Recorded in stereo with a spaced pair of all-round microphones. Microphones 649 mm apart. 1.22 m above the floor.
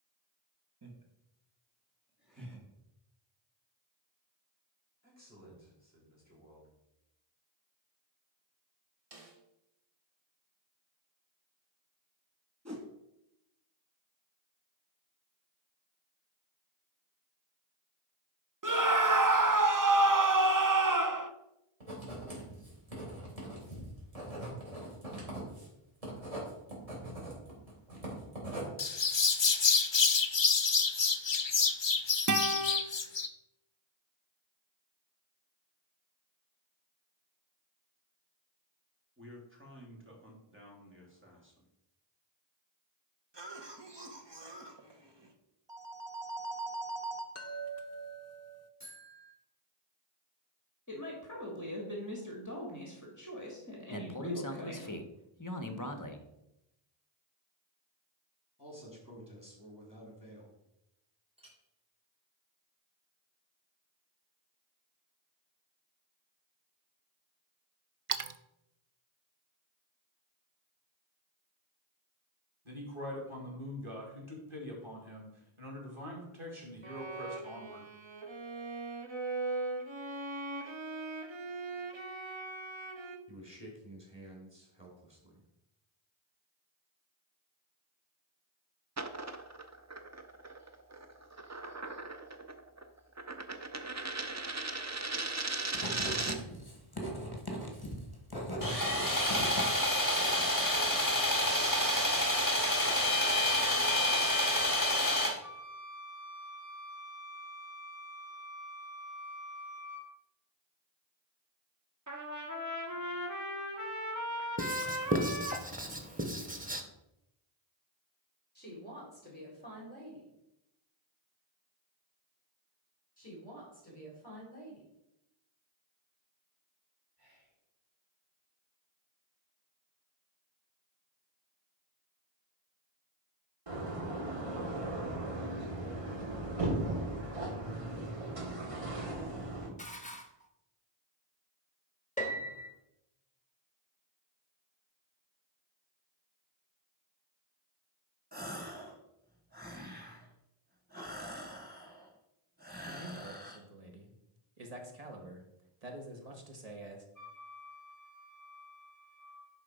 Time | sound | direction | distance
0.8 | laughter | 40° right (ahead or behind) | 1.9 m
5.0 | a man speaking | 25° left (ahead or behind) | 5 m
9.1 | a snare drum | 65° right (ahead or behind) | 2.0 m
12.7 | a whoosh | 25° right (ahead or behind) | 1.9 m
18.6 | a scream | 30° right (ahead or behind) | 0.8 m
21.8 | writing | 75° right (ahead or behind) | 3.5 m
28.8 | a bird | 45° left (ahead or behind) | 0.6 m
32.3 | a guitar | 30° right (ahead or behind) | 0.7 m
39.2 | a man speaking | 20° right (ahead or behind) | 2.5 m
43.3 | a cough | 40° right (ahead or behind) | 1.3 m
45.7 | a phone ringing | 45° right (ahead or behind) | 0.8 m
47.4 | a chime | 25° left (ahead or behind) | 0.6 m
48.8 | a buzzer | 25° left (ahead or behind) | 4.5 m
50.9 | a woman speaking | 30° left (ahead or behind) | 1.8 m
53.9 | a man speaking | 30° left (ahead or behind) | 1.0 m
58.6 | a man speaking | 30° left (ahead or behind) | 3 m
61.4 | a clink | 10° right (ahead or behind) | 2.5 m
68.1 | a splash | 60° right (ahead or behind) | 0.6 m
72.7 | a man speaking | 50° right (ahead or behind) | 3 m
76.8 | a violin | 50° right (ahead or behind) | 0.9 m
83.3 | a man speaking | 45° right (ahead or behind) | 3 m
89.0 | a dropped coin | 25° right (ahead or behind) | 0.6 m
95.7 | writing | 35° left (ahead or behind) | 1.7 m
98.6 | sawing | 30° left (ahead or behind) | 1.7 m
105.4 | a flute | 25° left (ahead or behind) | 5 m
112.1 | a trumpet | 30° right (ahead or behind) | 1.4 m
114.6 | writing | 15° right (ahead or behind) | 0.9 m
118.5 | a woman speaking | 15° left (ahead or behind) | 4 m
123.2 | a woman speaking | 35° left (ahead or behind) | 4.5 m
127.2 | whispering | 35° right (ahead or behind) | 3 m
133.7 | a door slam | 60° right (ahead or behind) | 2 m
139.8 | dishes clattering | 10° left (ahead or behind) | 0.7 m
142.2 | a piano | 10° left (ahead or behind) | 1.7 m
148.3 | a gasp | 15° right (ahead or behind) | 1.2 m
152.9 | a man speaking | 75° right (ahead or behind) | 1.6 m
157.2 | a flute | 30° left (ahead or behind) | 5 m